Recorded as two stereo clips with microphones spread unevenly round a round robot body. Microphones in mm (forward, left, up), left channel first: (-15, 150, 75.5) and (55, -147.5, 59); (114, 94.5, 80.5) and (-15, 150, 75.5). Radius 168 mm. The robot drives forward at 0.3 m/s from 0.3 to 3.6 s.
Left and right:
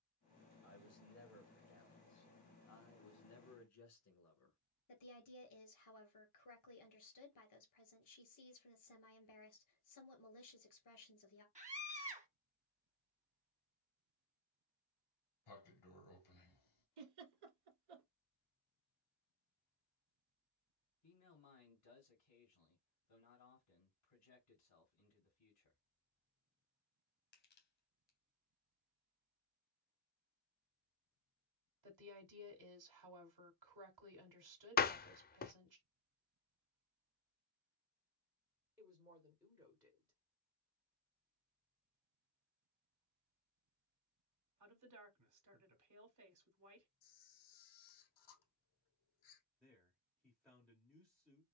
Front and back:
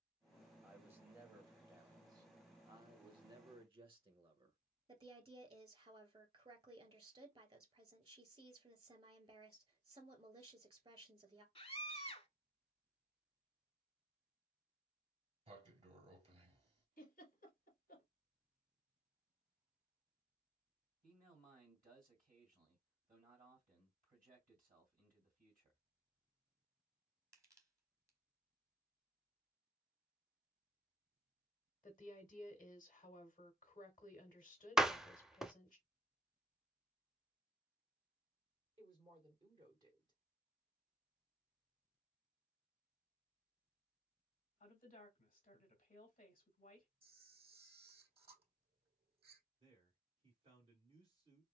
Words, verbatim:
I was never for balance. I was never a jesting lover. That the idea is, however, correctly understood by those present, she sees from the semi-embarrassed, somewhat malicious expressions of the pocket door opening. Female mind does occasionally, though not often, project itself into the future. That the idea is, however, correctly understood by those present. It was more than Udo did. Out of the darkness started a pale face with white. There, he found a new suit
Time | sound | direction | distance
0.6 | a man speaking | 80° left | 2.0 m
4.9 | a woman speaking | 115° left | 2.5 m
11.6 | a scream | 40° right | 1.5 m
15.5 | a sliding door | 115° left | 2.5 m
17.0 | a giggle | 80° right | 1.6 m
21.0 | a man speaking | 140° left | 2.5 m
27.3 | crushing | 115° left | 1.4 m
31.8 | a woman speaking | 90° right | 2 m
34.8 | a door slam | 75° left | 0.5 m
38.8 | a woman speaking | 155° right | 1.6 m
44.6 | a woman speaking | 75° right | 2 m
47.0 | a camera shutter | 150° left | 2.5 m
49.6 | a man speaking | 170° right | 1.4 m